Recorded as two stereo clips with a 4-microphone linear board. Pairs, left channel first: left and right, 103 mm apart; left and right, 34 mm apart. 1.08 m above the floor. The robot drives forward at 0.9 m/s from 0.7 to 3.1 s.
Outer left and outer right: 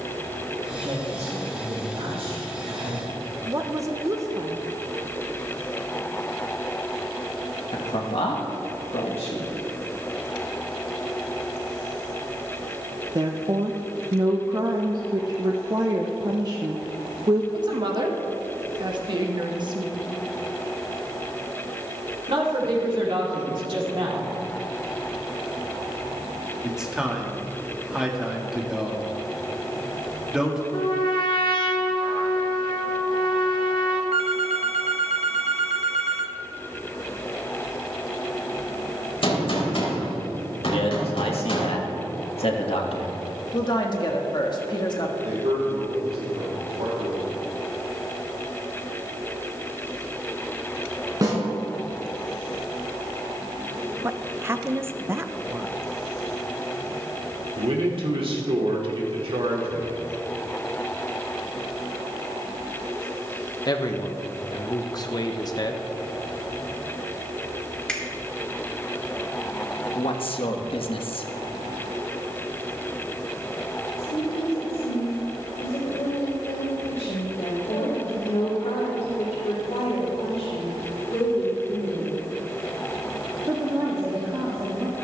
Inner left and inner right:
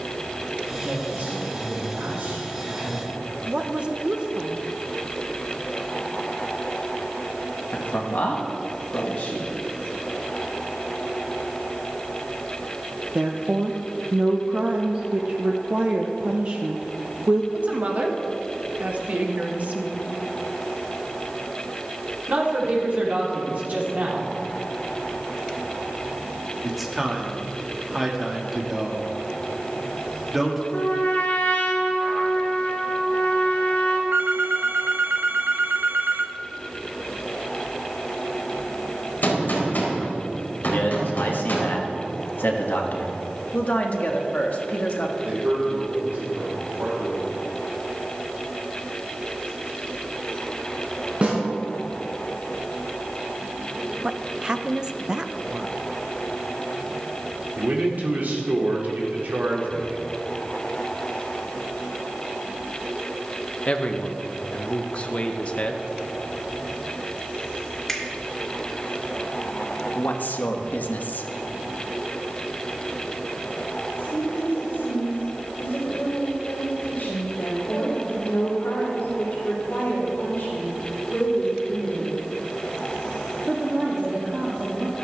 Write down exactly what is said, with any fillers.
Yes, thank you very much. And what was a huge one? A pop-up collection. Therefore, no crimes which require punishment will Who's the mother? Asked the ignorant Sue. Not for babies or donkeys, just now. It's time. High time to go. Don't Yes, I see that, said the doctor. We'll dine together first. Peter's got the What happiness that was. He went into his store to get the charge ready. Everyone, and Luke swayed his head. What's your business?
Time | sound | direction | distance
0.8 | a man speaking | 85° right | 3.5 m
3.5 | a woman speaking | 30° right (ahead or behind) | 1.0 m
7.7 | a man speaking | 75° left (ahead or behind) | 1.3 m
13.2 | a woman speaking | 40° right (ahead or behind) | 0.9 m
17.5 | a woman speaking | 45° right (ahead or behind) | 1.5 m
22.3 | a man speaking | 55° right (ahead or behind) | 3.5 m
26.6 | a man speaking | 5° right (ahead or behind) | 1.8 m
30.7 | a trumpet | 50° left (ahead or behind) | 2.0 m
34.1 | a phone ringing | 80° right | 0.9 m
39.2 | a gunshot | 60° left (ahead or behind) | 3.5 m
40.7 | a man speaking | 70° left (ahead or behind) | 2.0 m
43.5 | a woman speaking | 45° left (ahead or behind) | 1.7 m
45.2 | a man speaking | 60° right (ahead or behind) | 3.5 m
51.2 | a snare drum | 35° right (ahead or behind) | 4.5 m
54.0 | a woman speaking | 25° right (ahead or behind) | 0.7 m
57.6 | a man speaking | 60° right (ahead or behind) | 2.5 m
63.6 | a man speaking | 40° left (ahead or behind) | 0.8 m
67.9 | a finger snap | 10° left (ahead or behind) | 2 m
70.0 | a man speaking | 60° left (ahead or behind) | 1.2 m
74.0 | a woman speaking | 85° left | 4 m
77.4 | a woman speaking | 80° left | 4 m
83.5 | a woman speaking | 30° right (ahead or behind) | 2.5 m